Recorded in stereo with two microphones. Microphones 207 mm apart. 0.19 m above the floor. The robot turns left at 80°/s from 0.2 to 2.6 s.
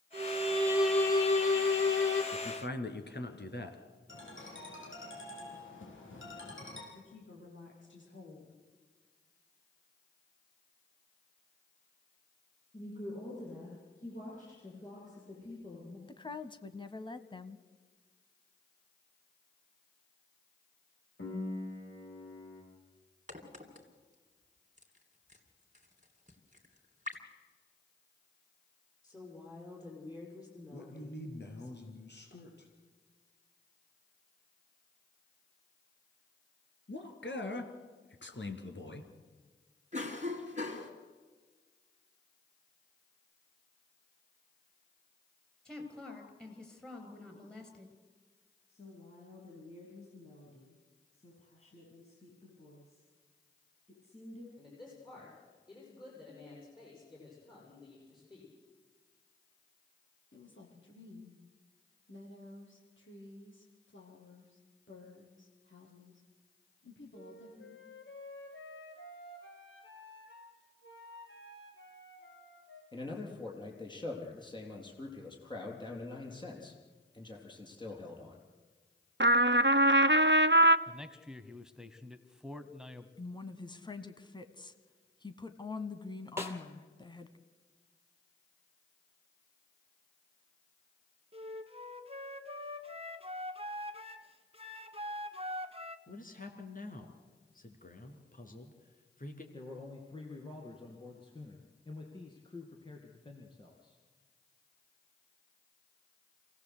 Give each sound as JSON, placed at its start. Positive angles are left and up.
{"t": 0.1, "sound": "a violin", "azimuth_deg": -125, "distance_m": 4.0}
{"t": 2.3, "sound": "a man speaking", "side_deg": 35, "distance_m": 2.5}
{"t": 4.1, "sound": "a ringtone", "side_deg": 70, "distance_m": 5.5}
{"t": 6.9, "sound": "a woman speaking", "side_deg": 65, "distance_m": 9.0}
{"t": 12.7, "sound": "a woman speaking", "side_deg": 40, "distance_m": 7.5}
{"t": 16.1, "sound": "a woman speaking", "side_deg": 25, "distance_m": 1.0}
{"t": 21.2, "sound": "a piano", "side_deg": 75, "distance_m": 7.5}
{"t": 23.3, "sound": "a crack", "side_deg": -40, "distance_m": 3.0}
{"t": 29.0, "sound": "a woman speaking", "side_deg": 20, "distance_m": 6.0}
{"t": 30.7, "sound": "a man speaking", "side_deg": 55, "distance_m": 4.5}
{"t": 36.9, "sound": "a man speaking", "side_deg": 65, "distance_m": 3.0}
{"t": 39.9, "sound": "a cough", "side_deg": -35, "distance_m": 3.0}
{"t": 45.6, "sound": "a woman speaking", "side_deg": 5, "distance_m": 4.0}
{"t": 48.7, "sound": "a woman speaking", "side_deg": 35, "distance_m": 5.5}
{"t": 54.6, "sound": "a man speaking", "side_deg": 20, "distance_m": 9.0}
{"t": 60.3, "sound": "a woman speaking", "side_deg": 65, "distance_m": 6.5}
{"t": 67.1, "sound": "a flute", "side_deg": 65, "distance_m": 4.0}
{"t": 72.9, "sound": "a man speaking", "side_deg": 20, "distance_m": 4.5}
{"t": 79.2, "sound": "a trumpet", "side_deg": -60, "distance_m": 0.5}
{"t": 80.9, "sound": "a man speaking", "side_deg": -5, "distance_m": 1.2}
{"t": 83.2, "sound": "a woman speaking", "side_deg": 20, "distance_m": 1.5}
{"t": 86.4, "sound": "a snare drum", "side_deg": -10, "distance_m": 2.5}
{"t": 91.3, "sound": "a flute", "side_deg": -30, "distance_m": 1.2}
{"t": 96.1, "sound": "a man speaking", "side_deg": 40, "distance_m": 3.0}
{"t": 99.5, "sound": "a man speaking", "side_deg": 25, "distance_m": 2.5}